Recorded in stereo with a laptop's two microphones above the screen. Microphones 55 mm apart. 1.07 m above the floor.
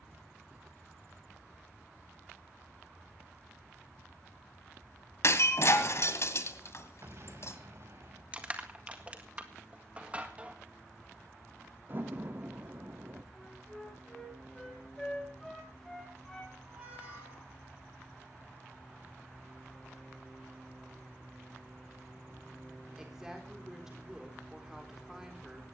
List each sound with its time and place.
5.2 s breaking glass: 55° left (ahead or behind), 1.8 m
7.0 s an explosion: 55° right (ahead or behind), 5 m
8.3 s crushing: 25° right (ahead or behind), 1.8 m
11.9 s a door slam: 40° right (ahead or behind), 2 m
13.3 s a flute: 10° left (ahead or behind), 5 m
16.6 s a squeak: 20° right (ahead or behind), 10 m
23.0 s a woman speaking: 10° right (ahead or behind), 3.5 m